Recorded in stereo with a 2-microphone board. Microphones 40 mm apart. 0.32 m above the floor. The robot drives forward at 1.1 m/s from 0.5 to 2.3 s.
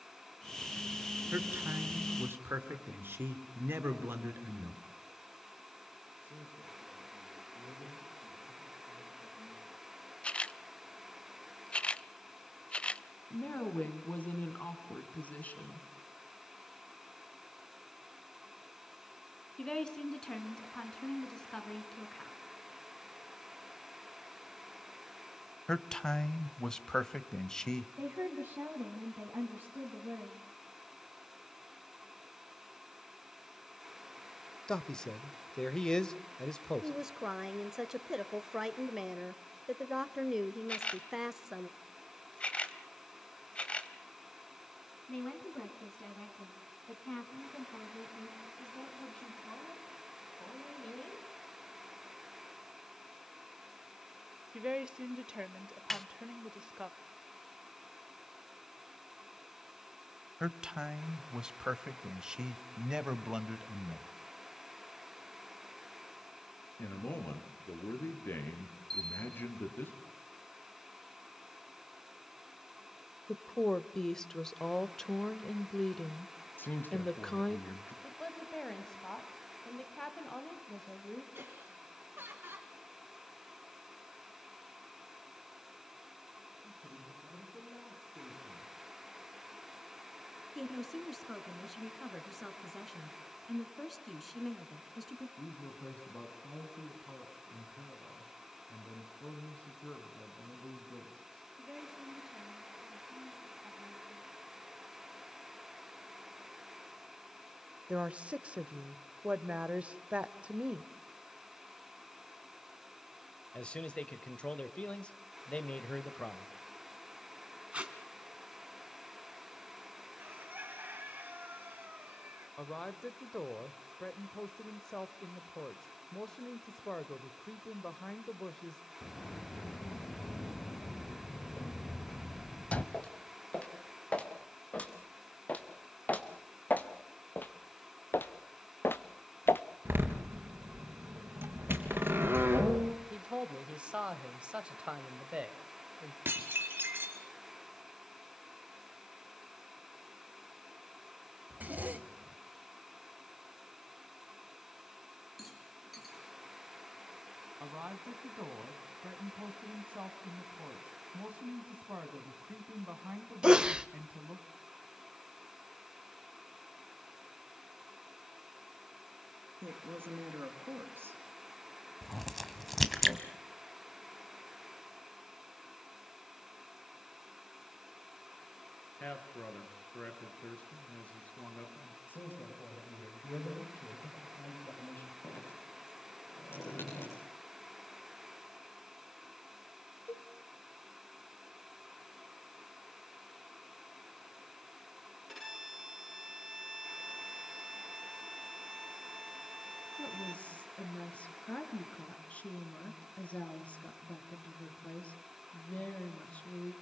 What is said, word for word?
Her timing was perfect and she never blundered a note. Perfetto. E ad esempio cosa fai per narrare? Narrowing was in an awkward position. He very soon determined upon turning the discovery to account. Her time was perfect and she They heard the shouting and they understood the words. Duffy said, "There he is, at his post." He was crying in such a pitiful, frightened manner that the doctor knew he must be fast somewhere. They went to breakfast directly, but Catherine could hardly eat. Is that what you call falling in? He very soon determined upon turning the discovery. Her time was perfect and she never blundered a note. In a moment, the worthy dame imagined that this The poor beast was all torn and bleeding, Seems and the kind your... It was a barren spot, and the cabin on it was a rude picture. I should have gone out at the last station. He had no sooner spoken than she recovered her self-possession, and the first use she made of it was to bring... These were placed about five feet apart in parallel, and then firmly secured by bamboo girders. He very soon determined upon turning the discovery to account. There are six of you. What matters that to me? As soon as they could control their feelings, they made her the prod. Arrived at the door, Breton posted himself in the porch, motioning to Spargo to creep in behind the bushes. He told me he saw him such a time in the bay. And Arrived at the door, Breton posted himself in the porch, motioning to Spargo to creep in behind the bushes and to look. It was a matter of course. Half brother, corrected Thurston as he swung up. Since therefore that we are yielding to a different kind of definition. That was a nice crab you caught, she remarked, as Alice got back into her place. Very much relieved.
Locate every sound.
1.3 s a man speaking: 70° right (ahead or behind), 3.5 m; by 4.8 s 75° right (ahead or behind), 3.5 m
6.2 s a man speaking: 75° left (ahead or behind), 9 m
10.2 s a camera shutter: 30° left (ahead or behind), 0.6 m
13.3 s a woman speaking: 45° left (ahead or behind), 3.5 m
19.6 s a woman speaking: 15° left (ahead or behind), 3 m
25.7 s a man speaking: 15° left (ahead or behind), 1.3 m
28.0 s a woman speaking: 55° right (ahead or behind), 2.5 m
34.7 s a man speaking: 20° left (ahead or behind), 1.0 m
36.8 s a woman speaking: 10° right (ahead or behind), 0.9 m
40.7 s a camera shutter: 35° left (ahead or behind), 2.0 m
45.1 s a woman speaking: 25° left (ahead or behind), 4 m
48.6 s a woman speaking: 25° left (ahead or behind), 5 m
54.5 s a woman speaking: 20° right (ahead or behind), 0.8 m
55.9 s a snare drum: 10° left (ahead or behind), 0.7 m
60.4 s a man speaking: 15° right (ahead or behind), 1.3 m
66.8 s a man speaking: 70° left (ahead or behind), 4.5 m
68.9 s a bell: 15° left (ahead or behind), 1.0 m
73.3 s a woman speaking: 15° left (ahead or behind), 0.9 m
76.6 s a man speaking: 65° left (ahead or behind), 2.0 m
78.0 s a woman speaking: 10° left (ahead or behind), 2 m
81.3 s laughter: 65° right (ahead or behind), 3.5 m
86.6 s a man speaking: 5° right (ahead or behind), 8.5 m
90.5 s a woman speaking: centre (ahead or behind), 3 m
95.4 s a man speaking: 35° left (ahead or behind), 4 m
101.6 s a woman speaking: 15° right (ahead or behind), 6.5 m
107.9 s a woman speaking: 30° right (ahead or behind), 1.0 m
113.5 s a man speaking: 30° left (ahead or behind), 1.3 m
117.7 s tape being pulled: 30° right (ahead or behind), 3 m
120.2 s a bird: 55° right (ahead or behind), 3 m
122.6 s a man speaking: 15° left (ahead or behind), 1.0 m
129.0 s a sliding door: 35° left (ahead or behind), 1.5 m
132.9 s footsteps: 30° left (ahead or behind), 5 m; by 139.6 s 70° left (ahead or behind), 1.2 m
139.8 s a door slam: 75° right (ahead or behind), 3.5 m
143.1 s a man speaking: 25° right (ahead or behind), 1.5 m
146.2 s dishes clattering: 75° right (ahead or behind), 3.5 m
151.5 s a zipper: 45° right (ahead or behind), 2.0 m
155.4 s a rattle: centre (ahead or behind), 6 m
157.6 s a man speaking: 40° right (ahead or behind), 2.5 m
163.4 s a sneeze: 20° right (ahead or behind), 0.9 m
169.6 s a woman speaking: 75° right (ahead or behind), 3.5 m
172.0 s a crack: 5° left (ahead or behind), 1.6 m
179.0 s a man speaking: 40° left (ahead or behind), 4.5 m
182.1 s a man speaking: 70° left (ahead or behind), 8.5 m
185.2 s dripping: 75° left (ahead or behind), 9.5 m
190.1 s a cowbell: 70° left (ahead or behind), 1.1 m
195.3 s a violin: centre (ahead or behind), 4.5 m
200.0 s a woman speaking: 40° left (ahead or behind), 4 m